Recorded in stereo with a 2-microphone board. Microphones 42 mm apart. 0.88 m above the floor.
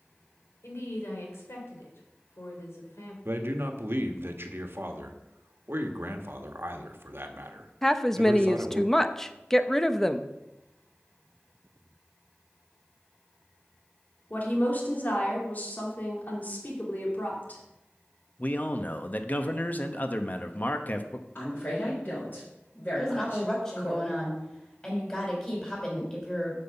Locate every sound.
0.6 s a woman speaking: 80° left, 3 m
3.2 s a man speaking: 65° right (ahead or behind), 1.2 m
7.8 s a woman speaking: 10° left (ahead or behind), 0.7 m
14.3 s a woman speaking: 40° left (ahead or behind), 3 m
18.4 s a man speaking: 35° left (ahead or behind), 0.9 m
21.4 s a woman speaking: 45° left (ahead or behind), 4.5 m
23.0 s a woman speaking: 15° left (ahead or behind), 4.5 m